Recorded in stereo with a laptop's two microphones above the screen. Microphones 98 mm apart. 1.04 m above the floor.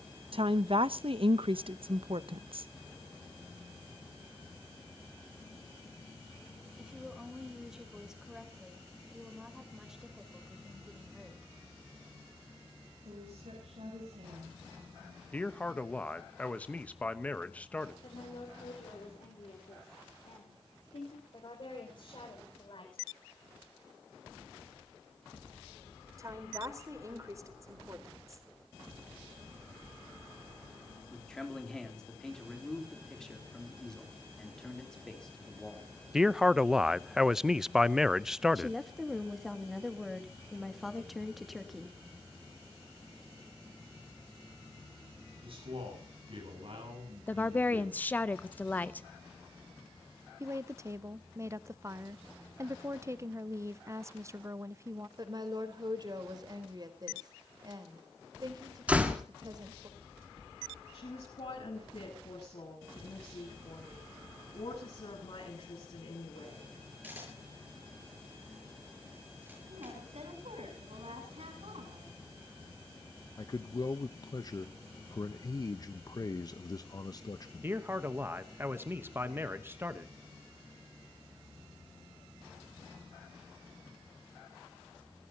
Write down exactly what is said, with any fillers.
Time vastly increased its importance. If you will only use your voice correctly, you will not have much difficulty in being heard. Dear Heart Alive, how his niece by marriage started. But my Lord Greyjoy was angry at this, and, thinking the barbarian's shadow into light. Time vastly increased its importance. With trembling hands, the painter removed the picture from the easel and turned its face to the wall. Dear Heart Alive, how his niece by marriage started. She left the room without another word, and my father turned to Turkey. The squall gave a loud... The barbarians shouted with delight. He laid the table, made up the fire, and before taking her leave, asked Mister Verwin if he wanted... But my Lord Hojo was angry at this, and, thinking to punish the peasant for... She was quite unfit, poor soul, to intercede for me, or to serve my interest in any way. You haven't said a word for the last half hour. I could dwell with pleasure for an age in praise of this honest Dutchman. Dear Heart Alive, how his niece by marriage started.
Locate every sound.
0.3 s a woman speaking: 60° right (ahead or behind), 0.7 m
6.8 s a woman speaking: 5° right (ahead or behind), 3.5 m
13.0 s a woman speaking: 80° right, 7.5 m
15.3 s a man speaking: 15° left (ahead or behind), 0.9 m
18.0 s a woman speaking: 70° left (ahead or behind), 3.5 m
21.3 s a woman speaking: 50° left (ahead or behind), 8.5 m
26.2 s a woman speaking: 30° right (ahead or behind), 4 m
31.1 s a man speaking: 10° left (ahead or behind), 2.5 m
36.1 s a man speaking: 5° right (ahead or behind), 0.6 m
38.5 s a woman speaking: centre (ahead or behind), 2 m
45.4 s a man speaking: 60° right (ahead or behind), 7.5 m
47.3 s a woman speaking: 20° left (ahead or behind), 0.6 m
50.4 s a woman speaking: 30° right (ahead or behind), 0.6 m
55.2 s a woman speaking: 40° right (ahead or behind), 4 m
58.9 s a door slam: 10° right (ahead or behind), 2 m
60.9 s a woman speaking: 70° left (ahead or behind), 10 m
67.0 s a camera shutter: 15° right (ahead or behind), 9 m
69.7 s a woman speaking: 75° right (ahead or behind), 8.5 m
73.4 s a man speaking: 35° left (ahead or behind), 0.8 m
77.6 s a man speaking: 20° right (ahead or behind), 0.9 m